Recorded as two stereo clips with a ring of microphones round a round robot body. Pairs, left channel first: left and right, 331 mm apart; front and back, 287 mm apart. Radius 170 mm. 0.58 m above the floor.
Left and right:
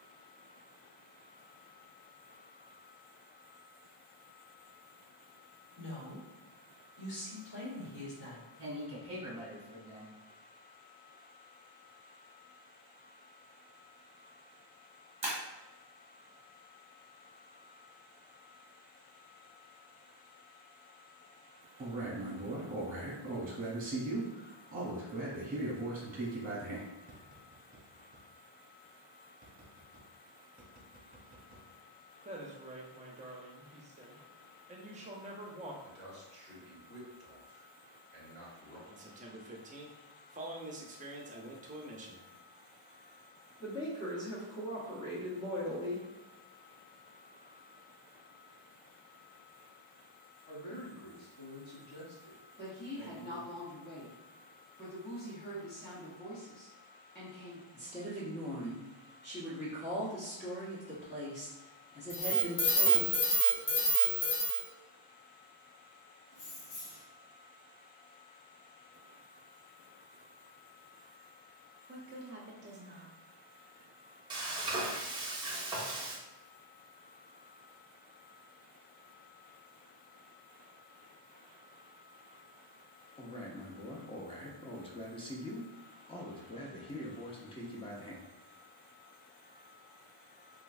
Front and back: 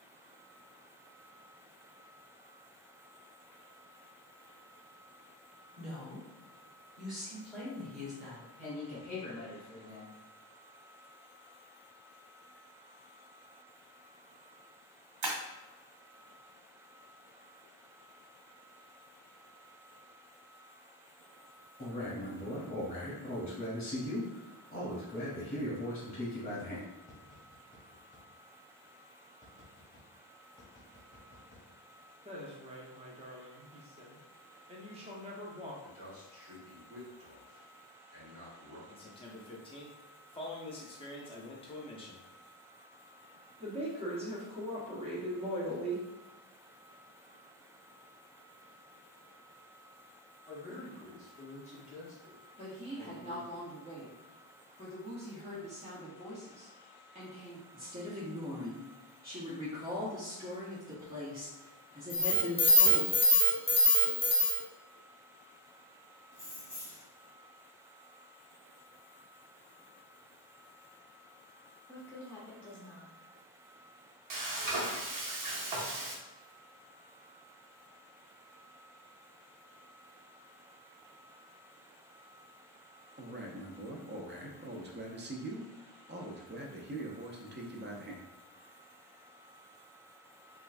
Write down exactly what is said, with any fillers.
No, you see plainly he is not. And you can paper letter for them. All right, my boy, all right. Always glad to see you. Always glad to hear your voice and take you by the hand. That is right, my darling, he said, and you shall never walk. Dust should be whipped off and not run. On September fifteenth, following this experience, I went to a mission. The Bakers have cooperated loyally. A very graceful and suggestive. But he had not long to wait, for the Woozy heard the sound of voices, and came. Instead of ignoring, she would recall the story of the place as it had been told. What good habit does not? All right, my boy, all right. Always glad to see you. Always glad to hear your voice and take you by the hand.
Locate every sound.
5.8 s a woman speaking: 90° left, 1.8 m
8.6 s a man speaking: 40° right, 1.2 m
15.2 s breaking glass: 175° right, 1.4 m
21.8 s a man speaking: 50° right, 1.2 m
27.1 s tapping: 65° right, 1.2 m
32.2 s a woman speaking: 135° right, 0.7 m
35.8 s a man speaking: 150° left, 1.4 m
38.9 s a man speaking: 50° right, 0.6 m
43.6 s a woman speaking: 150° left, 1.1 m
50.5 s a man speaking: 60° left, 1.6 m
52.6 s a woman speaking: 125° left, 1.3 m
57.7 s a woman speaking: 135° left, 1.4 m
62.1 s an alarm: 60° left, 0.8 m
66.3 s keys jangling: 100° left, 1.0 m
71.9 s a woman speaking: 75° right, 0.7 m
74.3 s frying: 165° right, 0.7 m
83.2 s a man speaking: 155° left, 0.7 m